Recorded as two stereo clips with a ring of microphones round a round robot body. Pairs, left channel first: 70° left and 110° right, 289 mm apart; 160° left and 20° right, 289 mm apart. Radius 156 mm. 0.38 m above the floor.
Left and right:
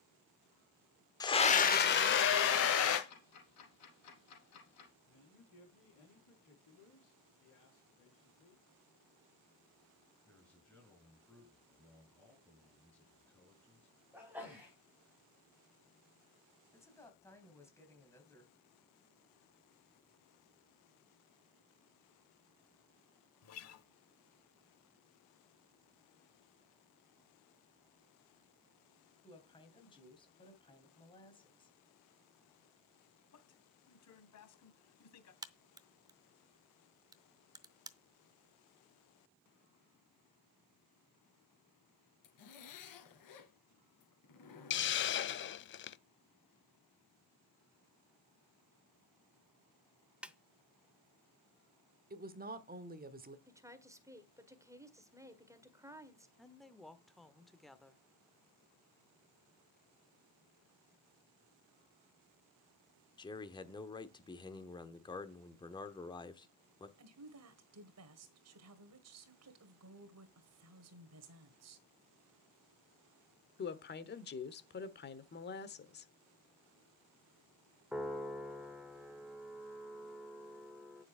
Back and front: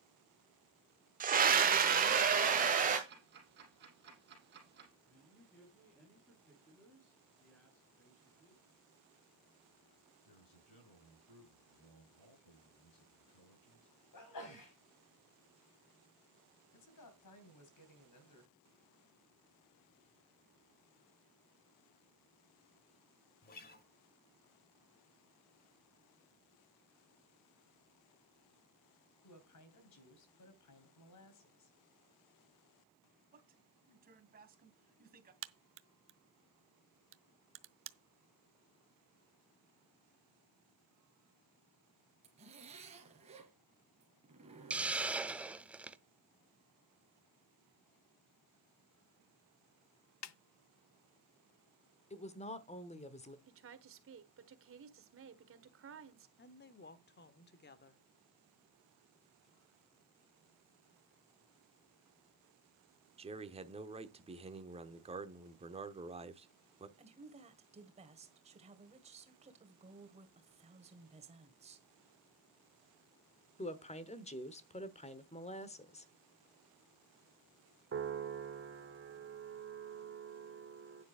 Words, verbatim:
To a pint of juice, put a pint of molasses. What? Return Bascom? You think I... It was not only of his lips. He tried to speak, but to Katie's dismay began to cry, and they walked home together. Jerry had no right to be hanging around the garden when Bernard arrived. What? And who that did best should have a rich circlet of gold worth a thousand bezants. To a pint of juice, put a pint of molasses.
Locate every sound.
1.2 s a scream: straight ahead, 1.0 m; by 3.0 s 35° left, 2 m
3.1 s ticking: 30° left, 4 m
5.1 s a man speaking: 75° left, 5 m
10.2 s a man speaking: 155° left, 6 m
14.1 s a sneeze: 165° left, 3.5 m
16.7 s a woman speaking: 150° left, 3 m
23.4 s a guitar: 100° left, 0.9 m
29.2 s a woman speaking: 140° left, 3 m
33.3 s a man speaking: 35° left, 3 m
35.4 s a crack: 40° right, 0.7 m
42.2 s a zipper: 45° left, 3 m
44.7 s a hiss: 60° left, 0.6 m
50.2 s a snare drum: 160° left, 0.6 m
52.1 s a woman speaking: 150° right, 1.0 m
53.5 s a woman speaking: 35° right, 1.6 m
56.4 s a woman speaking: 155° left, 1.0 m
63.2 s a man speaking: 15° left, 1.2 m
67.0 s a woman speaking: 90° right, 1.7 m
73.6 s a woman speaking: 100° left, 1.1 m
77.9 s a piano: 25° right, 1.1 m